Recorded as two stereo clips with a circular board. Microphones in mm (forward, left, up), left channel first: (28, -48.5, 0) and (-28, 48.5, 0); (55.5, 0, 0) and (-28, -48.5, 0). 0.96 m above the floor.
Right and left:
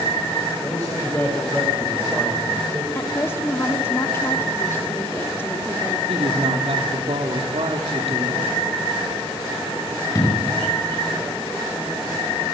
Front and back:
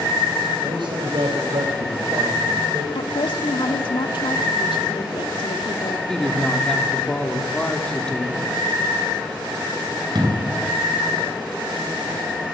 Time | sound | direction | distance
0.6 | a man speaking | 125° right | 4 m
3.0 | a woman speaking | 5° left | 2.0 m
6.1 | a woman speaking | 110° left | 2.5 m
10.2 | an explosion | 115° right | 4 m